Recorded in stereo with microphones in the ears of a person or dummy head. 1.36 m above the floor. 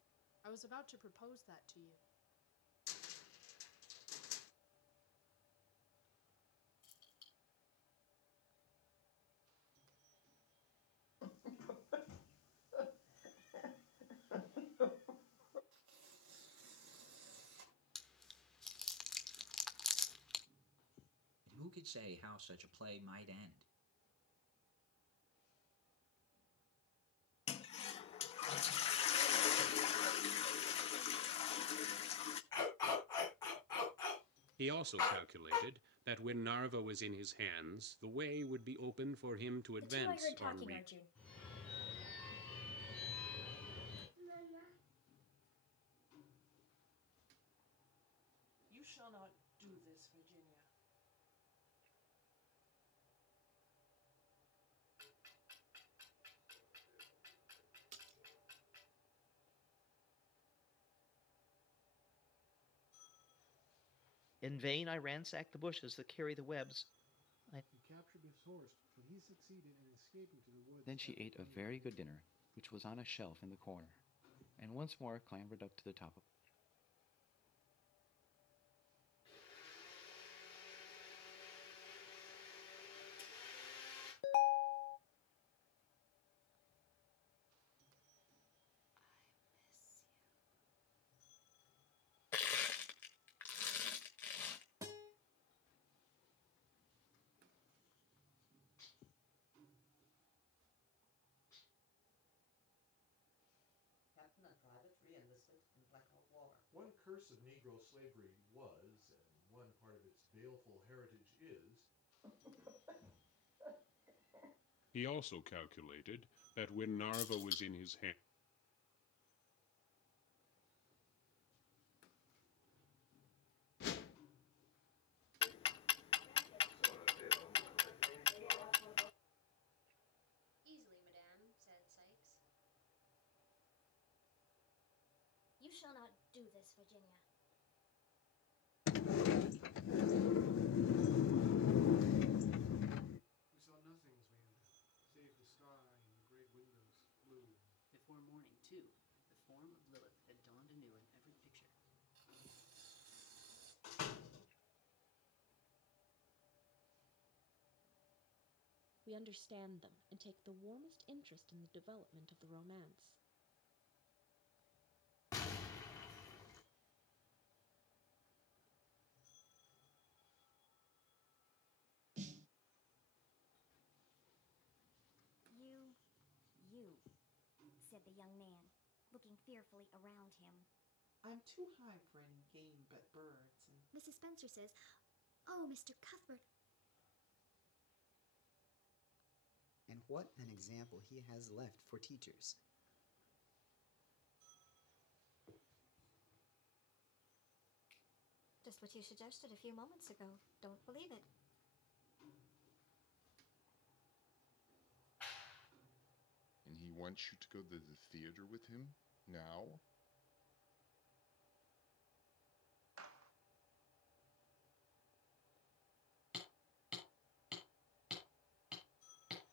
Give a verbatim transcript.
I was about to propose that to you. Who could say how such a play might end? He also calculated that when Narva was in his hands, the way would be open for him to advance on talking, Arjun. You shall not do this, Virginia. In vain I ransacked the bushes that carry the webs. I he captured his horse, but he succeeded in escaping to the woods. Then she ate a very good dinner, which was on a shelf in the corner, and once more clambered up to the top of it. Captain and private re-enlisted in Black Hawk War. One curse of Negro slavery was, and one part of its baleful heritage is... He also calculated that when Narva was in his hand... Easily, madame, said Sykes. You shall not do this, Virginia. We saw nothing as we entered, save the sky and the great windows, blue. Before morning, too, the form of Lilith had dawned anew in every picture. We understand them and take the warmest interest in the development of the romance. You, you, said the young man, looking fearfully around him. I'm too high for any game but birds. And Missus Spencer says, "Oh, Mister Cuthbert." And what an example he has left for teachers. Just what you suggested a few moments ago. Don't believe it. And he wants you to go to the theater with him now?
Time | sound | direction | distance
0.4 | a woman speaking | 65° left (ahead or behind) | 1.6 m
2.9 | a cupboard door | 75° left (ahead or behind) | 1.2 m
6.8 | keys jangling | 45° left (ahead or behind) | 6.5 m
11.2 | laughter | 70° left (ahead or behind) | 1.0 m
15.7 | tearing paper | 65° right (ahead or behind) | 2.5 m
17.9 | chewing | centre (ahead or behind) | 0.9 m
21.5 | a man speaking | 80° right | 1.7 m
27.5 | a toilet flushing | 30° left (ahead or behind) | 0.9 m
32.5 | a dog barking | 20° left (ahead or behind) | 9 m
34.6 | a man speaking | 60° right (ahead or behind) | 0.7 m
39.8 | a woman speaking | 55° left (ahead or behind) | 3.5 m
41.1 | a phone ringing | 10° left (ahead or behind) | 9 m
44.2 | a child speaking | 55° right (ahead or behind) | 3 m
48.7 | a woman speaking | 10° right (ahead or behind) | 3.5 m
55.0 | ticking | 15° right (ahead or behind) | 8 m
57.9 | a splash | 40° right (ahead or behind) | 1.7 m
64.4 | a man speaking | 5° left (ahead or behind) | 0.7 m
67.7 | a man speaking | 55° right (ahead or behind) | 1.2 m
70.9 | a man speaking | 5° left (ahead or behind) | 0.7 m
79.2 | a blender | 20° left (ahead or behind) | 7 m
84.2 | a ringtone | 60° left (ahead or behind) | 0.6 m
89.0 | whispering | centre (ahead or behind) | 7 m
92.3 | crushing | 15° left (ahead or behind) | 1.3 m
94.8 | a guitar | 20° right (ahead or behind) | 2.5 m
98.8 | dishes clattering | 15° left (ahead or behind) | 9 m
104.2 | a man speaking | 35° left (ahead or behind) | 8 m
106.7 | a man speaking | 10° right (ahead or behind) | 4.5 m
112.2 | laughter | 15° right (ahead or behind) | 2 m
114.9 | a man speaking | 40° left (ahead or behind) | 0.7 m
117.1 | keys jangling | 50° left (ahead or behind) | 3.5 m
123.8 | a whoosh | 60° left (ahead or behind) | 1.6 m
125.4 | ticking | 30° left (ahead or behind) | 0.6 m
130.6 | a woman speaking | 75° right (ahead or behind) | 3.5 m
135.6 | a woman speaking | 20° left (ahead or behind) | 2.5 m
138.9 | a sliding door | 60° left (ahead or behind) | 0.6 m
143.5 | a man speaking | 5° left (ahead or behind) | 8 m
147.9 | a man speaking | 60° left (ahead or behind) | 4.5 m
152.2 | tearing paper | 75° right (ahead or behind) | 3.5 m
153.8 | a door slam | 80° left | 3.5 m
159.1 | a woman speaking | 30° right (ahead or behind) | 0.9 m
165.3 | an explosion | 15° left (ahead or behind) | 2.5 m
172.2 | a snare drum | 40° right (ahead or behind) | 0.7 m
175.5 | a woman speaking | 10° left (ahead or behind) | 1.5 m
181.2 | a woman speaking | 30° right (ahead or behind) | 4.5 m
183.9 | a woman speaking | 70° right (ahead or behind) | 1.0 m
189.9 | a man speaking | 80° left | 1.6 m
195.5 | a finger snap | 10° left (ahead or behind) | 6.5 m
198.6 | a woman speaking | 20° left (ahead or behind) | 1.5 m
205.2 | a clap | 5° left (ahead or behind) | 7.5 m
206.7 | a man speaking | 25° left (ahead or behind) | 0.8 m
213.0 | a gunshot | 80° right | 1.0 m
216.3 | hammering | 5° right (ahead or behind) | 7 m